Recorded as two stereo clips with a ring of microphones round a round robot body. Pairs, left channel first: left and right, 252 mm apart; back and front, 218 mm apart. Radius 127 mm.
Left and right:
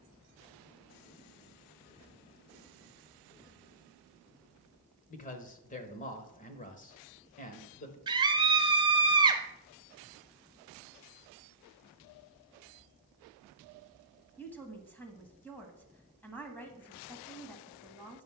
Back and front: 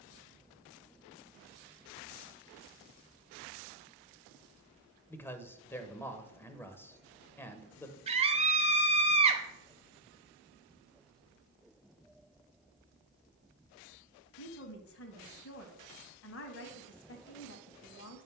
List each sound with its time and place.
5.1 s a man speaking: 110° left, 1.2 m
8.1 s a scream: 35° right, 1.0 m
14.4 s a woman speaking: 175° left, 1.8 m